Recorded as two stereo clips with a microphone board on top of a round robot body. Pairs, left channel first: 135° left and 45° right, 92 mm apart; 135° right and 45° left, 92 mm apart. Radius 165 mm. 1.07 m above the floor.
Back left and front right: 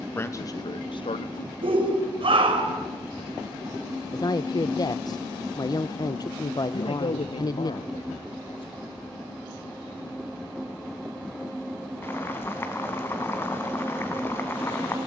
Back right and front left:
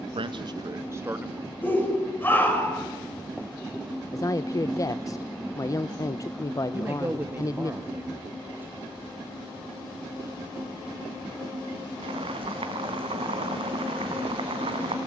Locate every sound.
0.1 s a man speaking: 65° left, 1.4 m; by 1.5 s 125° left, 2 m
1.6 s a shout: 65° right, 5.5 m
4.1 s a woman speaking: 175° left, 1.0 m
6.7 s a man speaking: 115° left, 1.5 m
12.0 s boiling: 70° left, 3 m